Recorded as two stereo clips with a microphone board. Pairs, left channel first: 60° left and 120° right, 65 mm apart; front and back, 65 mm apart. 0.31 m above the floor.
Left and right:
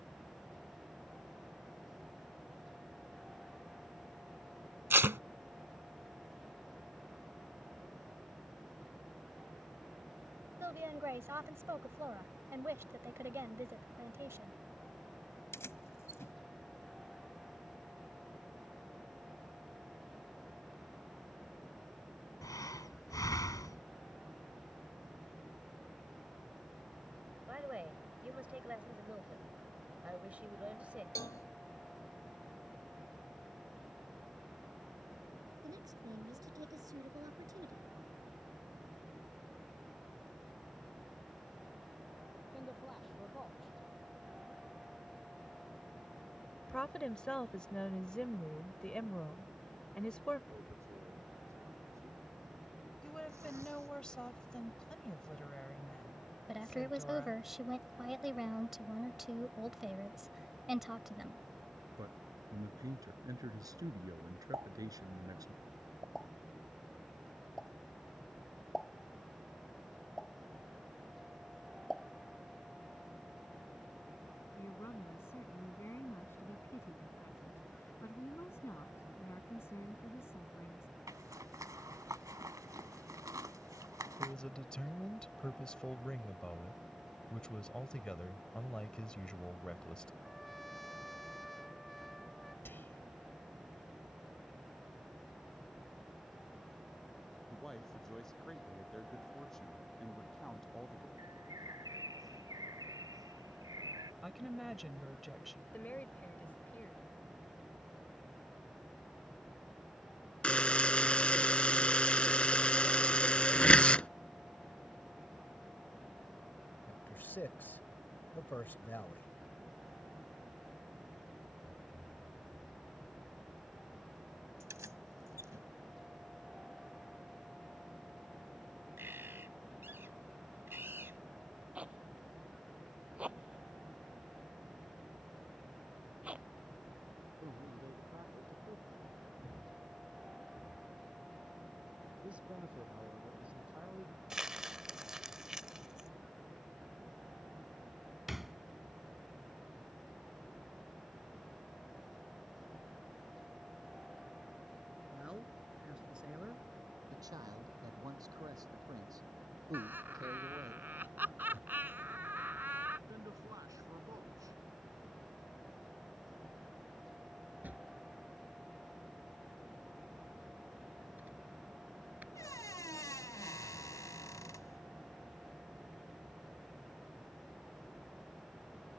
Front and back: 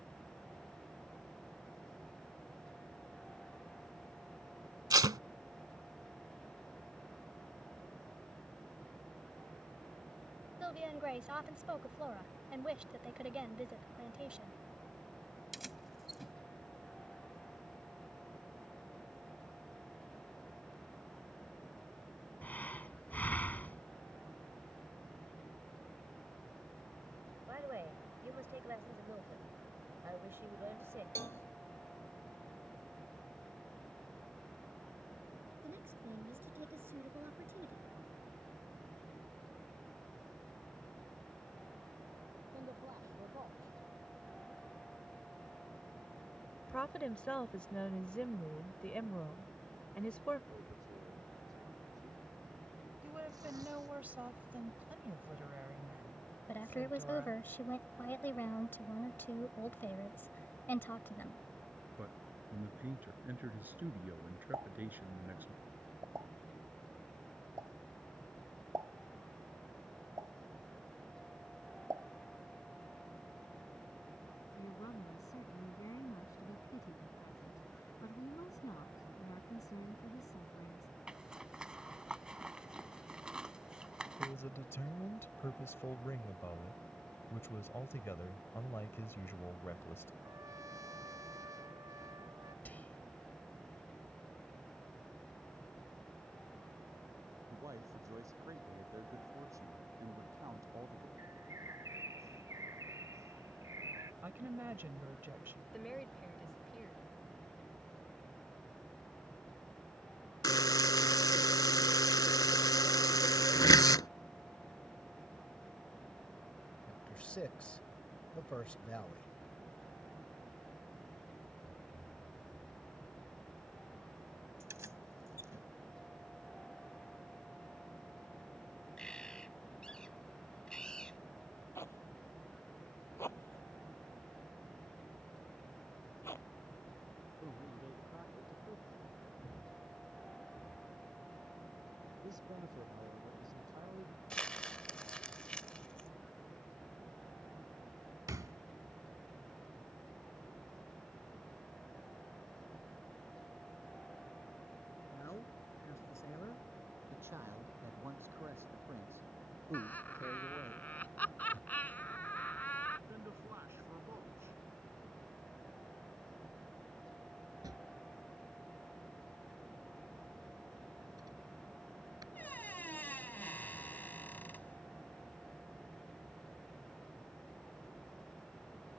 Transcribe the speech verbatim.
Sylvia and Grace often spoke of Flora and wished that they could again visit the plantation. By the way, you must take lessons in Milton. I wish you would learn to sing. The next thing was to take a suitable opportunity. Prophet himself is known as Zimri, the Emerald, and his four... You would have been no worse off than plenty of literary men. But after it was Dora. over, she went quietly round to one or two old favorites and talked to them. But when the painter entered his studio in trepidation the next morning, your brother is certainly very much to be pitied at present, but we must not, in our concern for his sufferings. There was a determined, purposeful ring about it, which was altogether unlike his usual reckless. The wife rejoiced greatly at their good fortune, and would count all the... I can imagine her objection. The married pair disappeared. Chapter six, The First Valley. This benefit, however, is entirely... Well, asked the sailor. The child had once caressed the prince, who carried away. Send a flash for a bulge.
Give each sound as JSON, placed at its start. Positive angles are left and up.
{"t": 4.9, "sound": "tape being pulled", "azimuth_deg": -170}
{"t": 10.6, "sound": "a woman speaking", "azimuth_deg": -115}
{"t": 15.5, "sound": "keys jangling", "azimuth_deg": 90}
{"t": 22.4, "sound": "breathing", "azimuth_deg": 60}
{"t": 27.5, "sound": "a woman speaking", "azimuth_deg": -175}
{"t": 31.1, "sound": "a cowbell", "azimuth_deg": 45}
{"t": 35.6, "sound": "a woman speaking", "azimuth_deg": -130}
{"t": 42.5, "sound": "a man speaking", "azimuth_deg": 150}
{"t": 46.6, "sound": "a woman speaking", "azimuth_deg": 20}
{"t": 50.5, "sound": "tearing paper", "azimuth_deg": -160}
{"t": 53.0, "sound": "a woman speaking", "azimuth_deg": 130}
{"t": 56.5, "sound": "a woman speaking", "azimuth_deg": -35}
{"t": 62.0, "sound": "a man speaking", "azimuth_deg": -120}
{"t": 64.5, "sound": "a pop", "azimuth_deg": -155}
{"t": 66.2, "sound": "a pop", "azimuth_deg": 145}
{"t": 74.6, "sound": "a woman speaking", "azimuth_deg": 15}
{"t": 81.1, "sound": "a zipper", "azimuth_deg": -105}
{"t": 84.2, "sound": "a man speaking", "azimuth_deg": -5}
{"t": 90.2, "sound": "a trumpet", "azimuth_deg": 150}
{"t": 92.7, "sound": "whispering", "azimuth_deg": 40}
{"t": 97.5, "sound": "a man speaking", "azimuth_deg": 145}
{"t": 101.2, "sound": "a bird", "azimuth_deg": -140}
{"t": 104.2, "sound": "a woman speaking", "azimuth_deg": 150}
{"t": 105.7, "sound": "a woman speaking", "azimuth_deg": 75}
{"t": 110.4, "sound": "a buzzer", "azimuth_deg": -10}
{"t": 116.9, "sound": "a man speaking", "azimuth_deg": 50}
{"t": 121.6, "sound": "an explosion", "azimuth_deg": 150}
{"t": 124.6, "sound": "keys jangling", "azimuth_deg": -145}
{"t": 129.0, "sound": "a bird", "azimuth_deg": -75}
{"t": 131.8, "sound": "a zipper", "azimuth_deg": -50}
{"t": 137.4, "sound": "a man speaking", "azimuth_deg": -100}
{"t": 139.4, "sound": "breathing", "azimuth_deg": -30}
{"t": 142.2, "sound": "a man speaking", "azimuth_deg": 170}
{"t": 144.3, "sound": "crumpling", "azimuth_deg": -50}
{"t": 148.3, "sound": "a thud", "azimuth_deg": 155}
{"t": 155.1, "sound": "a man speaking", "azimuth_deg": -45}
{"t": 157.1, "sound": "a man speaking", "azimuth_deg": -130}
{"t": 159.7, "sound": "laughter", "azimuth_deg": -65}
{"t": 163.1, "sound": "a man speaking", "azimuth_deg": -135}
{"t": 167.6, "sound": "a drawer", "azimuth_deg": 175}
{"t": 172.3, "sound": "a squeak", "azimuth_deg": 55}